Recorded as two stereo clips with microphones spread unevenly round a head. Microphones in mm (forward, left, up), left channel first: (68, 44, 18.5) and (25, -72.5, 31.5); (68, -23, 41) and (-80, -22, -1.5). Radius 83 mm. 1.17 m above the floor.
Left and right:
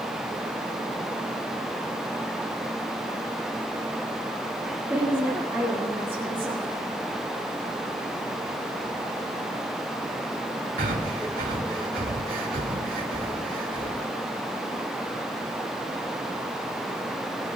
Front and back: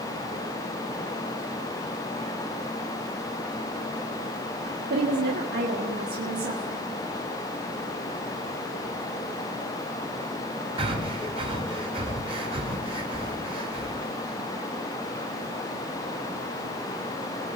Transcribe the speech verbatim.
But he was never idle when he was to himself.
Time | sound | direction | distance
4.9 | a woman speaking | 175° left | 2 m
10.8 | breathing | 120° right | 2 m